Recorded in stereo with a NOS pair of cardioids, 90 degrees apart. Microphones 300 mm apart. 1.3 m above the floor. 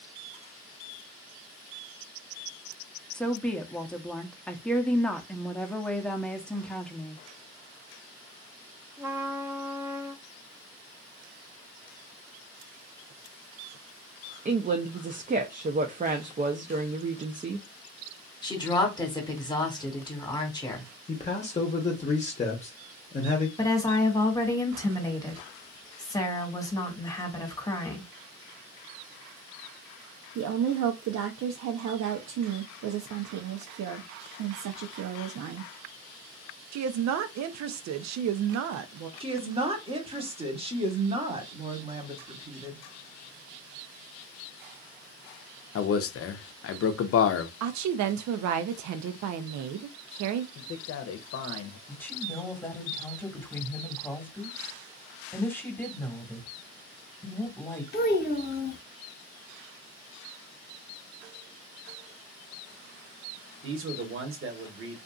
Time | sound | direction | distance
3.1 | a woman speaking | 5° left | 0.7 m
9.0 | a trumpet | 10° right | 0.9 m
14.4 | a woman speaking | 25° right | 0.5 m
18.4 | a woman speaking | 15° left | 1.2 m
21.1 | a man speaking | 25° left | 0.9 m
23.6 | a woman speaking | 10° left | 1.3 m
30.4 | a woman speaking | 65° right | 0.7 m
36.7 | a woman speaking | 65° right | 0.6 m
39.2 | a woman speaking | 20° right | 1.2 m
45.8 | a man speaking | 50° left | 0.7 m
47.6 | a woman speaking | 70° right | 0.6 m
50.5 | a man speaking | 55° left | 0.8 m
51.9 | a woman speaking | 5° left | 1.3 m
57.9 | a child speaking | 35° left | 1.0 m
63.6 | a man speaking | 45° right | 1.1 m